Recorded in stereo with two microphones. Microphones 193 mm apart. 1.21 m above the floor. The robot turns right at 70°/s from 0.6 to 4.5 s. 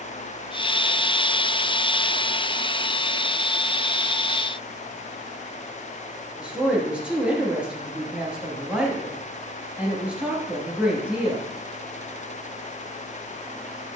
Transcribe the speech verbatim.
The story was too interesting to be passed over lightly, and it was talked of a great deal.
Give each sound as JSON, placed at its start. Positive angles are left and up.
{"t": 6.4, "sound": "a woman speaking", "side_deg": -5, "distance_m": 1.7}